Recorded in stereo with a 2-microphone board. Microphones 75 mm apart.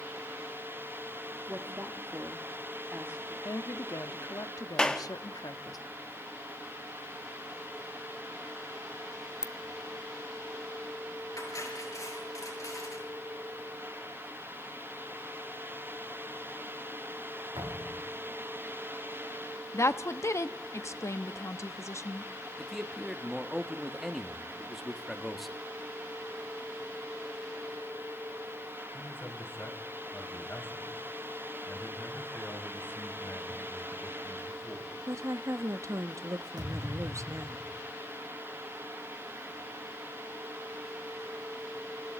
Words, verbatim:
"What's that for?" asked Andrew, who began to collect together certain trifles. "That's what did it," exclaimed the county physician. If he appeared more open with anyone, it was with Fragoso. Things of the sect of the accident, and it never failed to deceive men in the condition before. But I have no time to look for another nurse now.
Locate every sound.
1.5 s a woman speaking: 25° right (ahead or behind), 1.6 m
3.4 s a woman speaking: 50° left (ahead or behind), 1.3 m
4.8 s a clap: 10° left (ahead or behind), 1.2 m
9.4 s a ringtone: 10° right (ahead or behind), 0.8 m
11.4 s cutlery clinking: 50° left (ahead or behind), 7 m
17.6 s a thud: 80° right, 3.5 m
19.7 s a woman speaking: 35° left (ahead or behind), 0.9 m
22.6 s a man speaking: 5° right (ahead or behind), 1.6 m
28.9 s a man speaking: 30° left (ahead or behind), 5.5 m
35.1 s a woman speaking: 45° right (ahead or behind), 0.8 m
36.6 s a thud: 65° right (ahead or behind), 7.5 m